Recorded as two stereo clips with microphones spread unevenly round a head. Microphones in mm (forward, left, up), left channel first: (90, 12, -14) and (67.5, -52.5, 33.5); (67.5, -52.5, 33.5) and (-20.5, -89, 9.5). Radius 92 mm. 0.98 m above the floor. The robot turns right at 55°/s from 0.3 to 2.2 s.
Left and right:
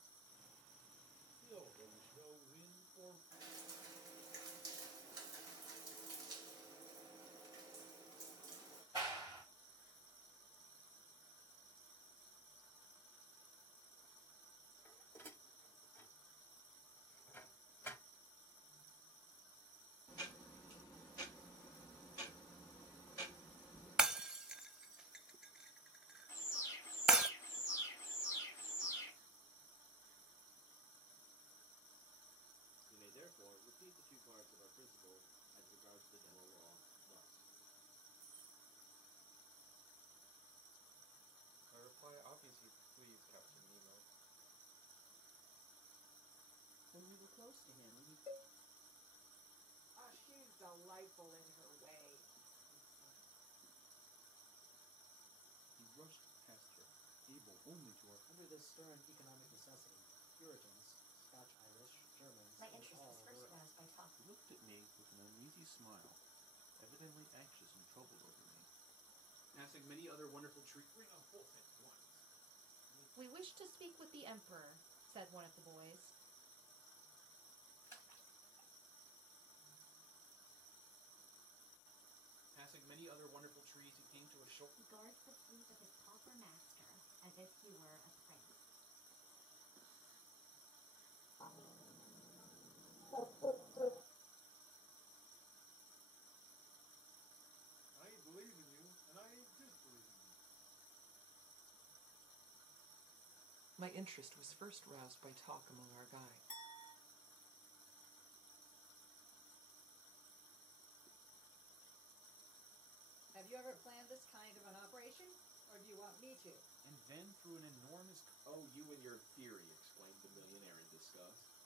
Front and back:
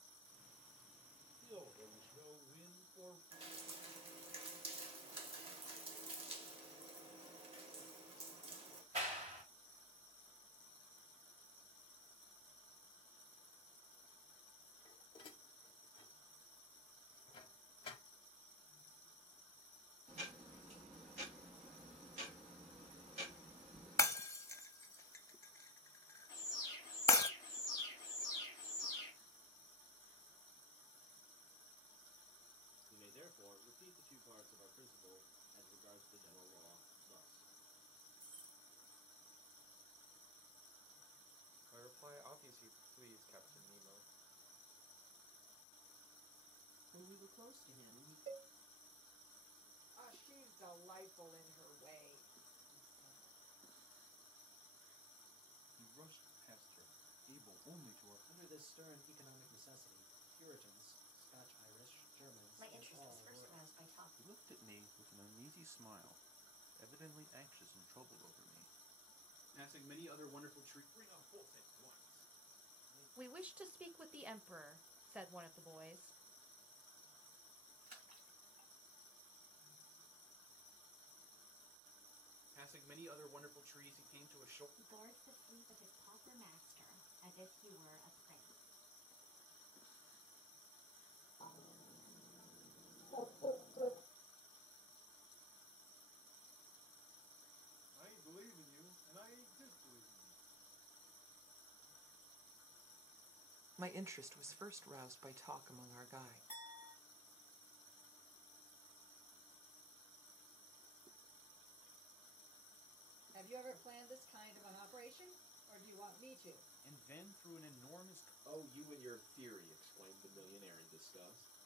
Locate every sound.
1.4 s a man speaking: 165° left, 1.7 m; by 3.2 s 150° right, 1.7 m
3.3 s dripping: 135° right, 1.2 m
8.9 s a clap: 175° right, 1.9 m
14.8 s dishes clattering: straight ahead, 0.7 m
20.1 s ticking: 160° left, 0.8 m
24.0 s breaking glass: 35° right, 0.5 m
26.3 s an alarm: 90° left, 0.9 m
32.9 s a man speaking: 170° left, 1.6 m
38.1 s keys jangling: 135° right, 0.7 m
41.7 s a man speaking: 125° right, 0.9 m
46.9 s a woman speaking: 125° right, 1.4 m
48.3 s a cowbell: 175° right, 1.2 m
50.0 s a woman speaking: 165° left, 1.1 m
55.8 s a man speaking: 120° right, 1.2 m
58.3 s a man speaking: 160° right, 1.3 m
62.6 s a woman speaking: 155° right, 2 m
64.2 s a man speaking: 155° right, 0.5 m
69.5 s a man speaking: 145° left, 1.1 m
70.9 s a man speaking: 165° right, 2 m
73.2 s a woman speaking: 105° right, 0.7 m
77.9 s a splash: 160° left, 1.4 m
82.5 s a man speaking: 135° right, 0.9 m
84.8 s a woman speaking: 165° right, 2.5 m
91.4 s a bird: 80° left, 0.5 m
98.0 s a man speaking: 150° left, 0.9 m
103.8 s a woman speaking: 120° right, 0.7 m
106.5 s a clink: 125° left, 0.6 m
113.3 s a woman speaking: 155° left, 1.1 m
116.8 s a man speaking: 50° right, 0.7 m
118.5 s a man speaking: 145° right, 1.5 m